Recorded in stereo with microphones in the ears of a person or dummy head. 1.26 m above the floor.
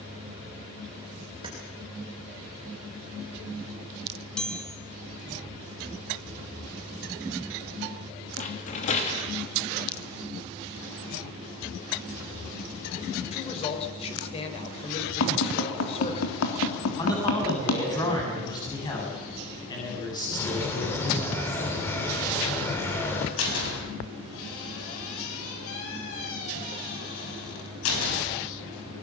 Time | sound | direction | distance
1.4 | keys jangling | 25° right (ahead or behind) | 4 m
4.4 | a chime | 5° left (ahead or behind) | 1.1 m
8.4 | a rattle | 40° left (ahead or behind) | 2.5 m
13.3 | a man speaking | 35° left (ahead or behind) | 4 m
15.2 | tapping | 75° left (ahead or behind) | 3.5 m
17.0 | a man speaking | 20° left (ahead or behind) | 8 m
20.3 | a bird | 15° left (ahead or behind) | 3.5 m
23.4 | a door slam | 75° left (ahead or behind) | 5.5 m